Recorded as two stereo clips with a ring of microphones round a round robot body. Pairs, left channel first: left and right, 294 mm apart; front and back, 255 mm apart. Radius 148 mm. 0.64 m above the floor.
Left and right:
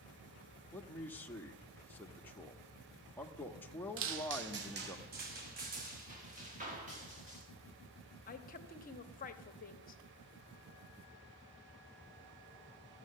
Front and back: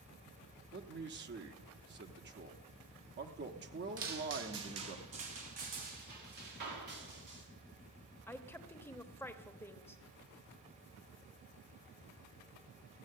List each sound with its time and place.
0.7 s a man speaking: 170° left, 0.9 m
4.0 s footsteps: 125° right, 0.9 m; by 7.4 s 155° right, 4 m
8.3 s a woman speaking: 70° left, 1.0 m